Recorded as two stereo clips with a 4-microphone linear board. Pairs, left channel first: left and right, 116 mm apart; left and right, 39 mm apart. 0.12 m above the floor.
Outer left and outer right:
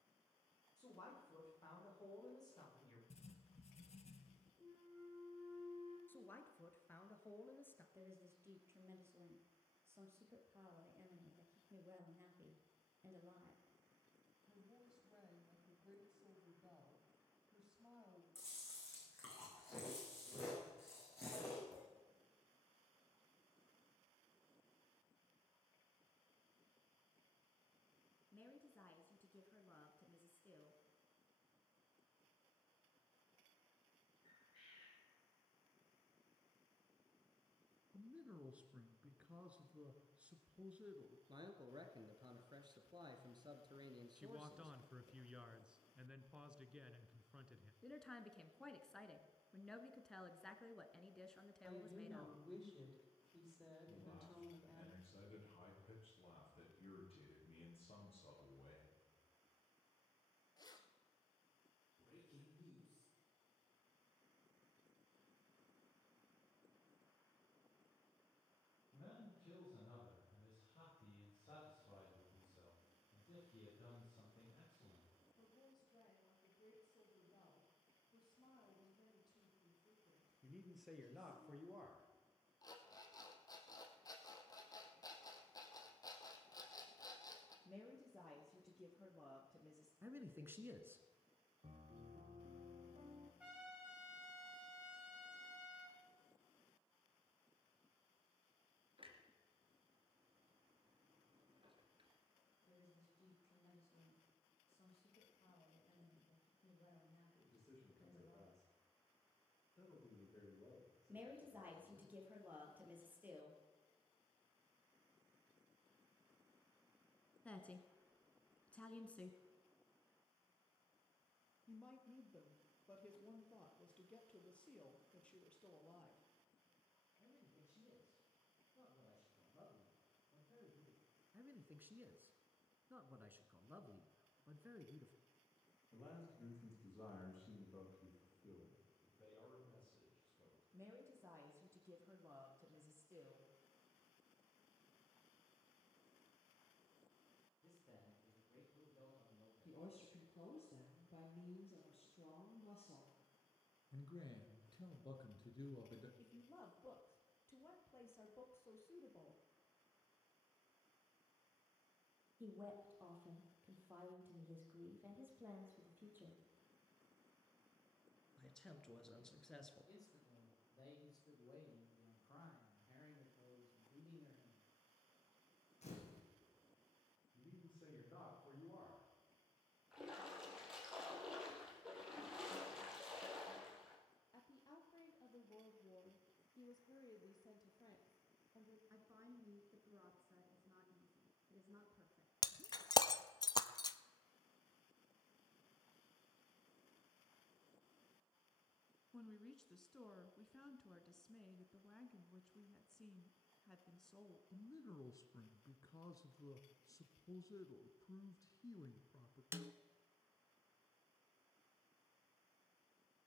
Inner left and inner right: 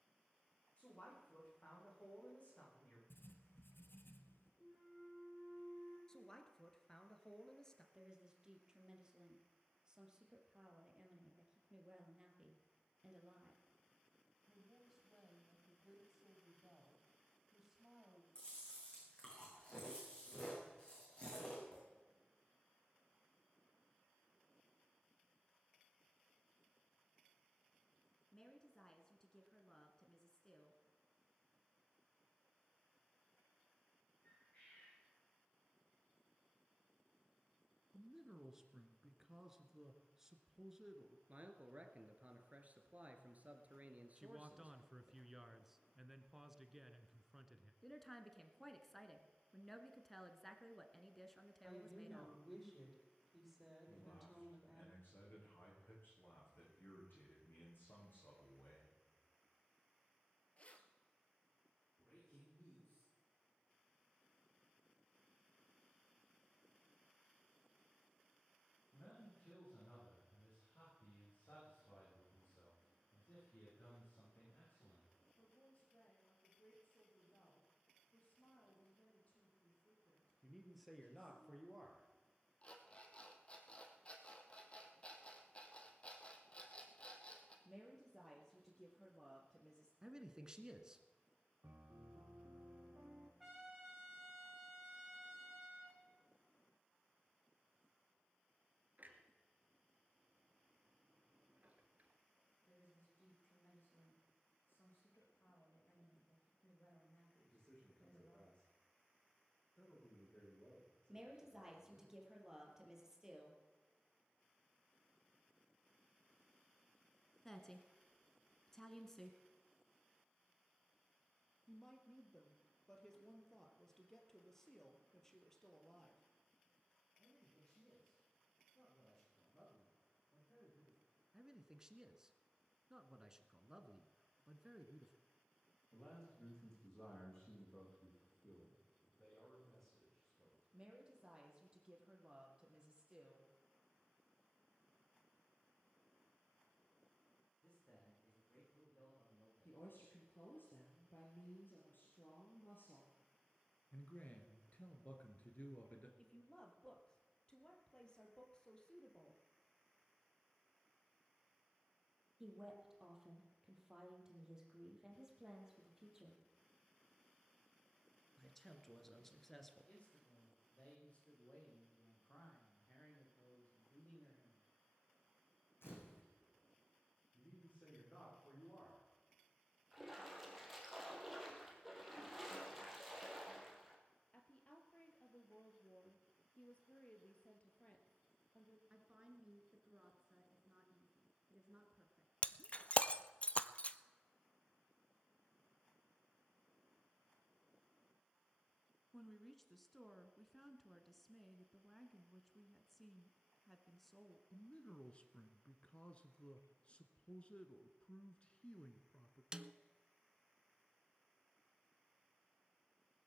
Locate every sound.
0.8 s a man speaking: 35° left (ahead or behind), 7 m
3.1 s writing: 70° left (ahead or behind), 1.0 m
4.6 s a flute: 5° left (ahead or behind), 6 m
6.1 s a man speaking: 20° left (ahead or behind), 1.6 m
7.9 s a woman speaking: 20° right (ahead or behind), 2.5 m
14.5 s a woman speaking: 5° right (ahead or behind), 5.5 m
18.4 s chewing: 20° left (ahead or behind), 6 m
21.7 s a clink: 70° left (ahead or behind), 8 m
28.3 s a woman speaking: 15° left (ahead or behind), 1.4 m
34.2 s a bird: 40° left (ahead or behind), 9 m
37.9 s a man speaking: 10° right (ahead or behind), 1.6 m
41.3 s a man speaking: 40° right (ahead or behind), 1.8 m
44.1 s a man speaking: 10° right (ahead or behind), 1.1 m
47.8 s a woman speaking: 5° left (ahead or behind), 1.2 m
51.6 s a woman speaking: centre (ahead or behind), 5 m
53.9 s a man speaking: 55° left (ahead or behind), 7 m
60.6 s keys jangling: 35° left (ahead or behind), 1.4 m
62.0 s a man speaking: 20° left (ahead or behind), 7.5 m
68.9 s a man speaking: 40° left (ahead or behind), 8 m
75.3 s a woman speaking: 40° left (ahead or behind), 6 m
80.4 s a man speaking: centre (ahead or behind), 2.5 m
82.6 s an alarm clock: 35° left (ahead or behind), 2 m
87.7 s a woman speaking: 5° left (ahead or behind), 2.5 m
90.0 s a man speaking: 20° right (ahead or behind), 1.3 m
91.6 s a piano: 65° right (ahead or behind), 2.5 m
93.4 s a trumpet: 10° right (ahead or behind), 2.5 m
99.0 s a clunk: 45° right (ahead or behind), 2 m
102.7 s a woman speaking: 55° left (ahead or behind), 8 m
107.4 s a man speaking: 30° left (ahead or behind), 9.5 m
111.1 s a woman speaking: 15° right (ahead or behind), 3.5 m
117.5 s a woman speaking: 10° left (ahead or behind), 1.3 m
121.7 s a woman speaking: 10° left (ahead or behind), 2.5 m
127.2 s a man speaking: 20° left (ahead or behind), 5 m
131.3 s a man speaking: 15° right (ahead or behind), 1.1 m
135.9 s a man speaking: 20° left (ahead or behind), 7 m
139.1 s a man speaking: 10° left (ahead or behind), 7.5 m
140.7 s a woman speaking: 25° right (ahead or behind), 3.5 m
147.6 s a man speaking: 30° left (ahead or behind), 6.5 m
149.7 s a woman speaking: 60° left (ahead or behind), 2.5 m
153.9 s a man speaking: 40° left (ahead or behind), 2 m
156.2 s a woman speaking: 20° left (ahead or behind), 2.5 m
162.4 s a woman speaking: 15° right (ahead or behind), 3.5 m
168.4 s a man speaking: 5° left (ahead or behind), 1.7 m
169.9 s a man speaking: 35° left (ahead or behind), 5 m
175.8 s a camera shutter: 75° left (ahead or behind), 4 m
177.3 s a man speaking: 45° left (ahead or behind), 7 m
179.9 s a splash: 5° right (ahead or behind), 3 m
184.3 s a woman speaking: 35° left (ahead or behind), 2 m
188.9 s a woman speaking: 25° right (ahead or behind), 1.4 m
192.4 s breaking glass: 35° left (ahead or behind), 0.5 m
199.1 s a woman speaking: 5° left (ahead or behind), 1.2 m
204.5 s a man speaking: 30° left (ahead or behind), 1.2 m
209.5 s a snare drum: 20° right (ahead or behind), 0.6 m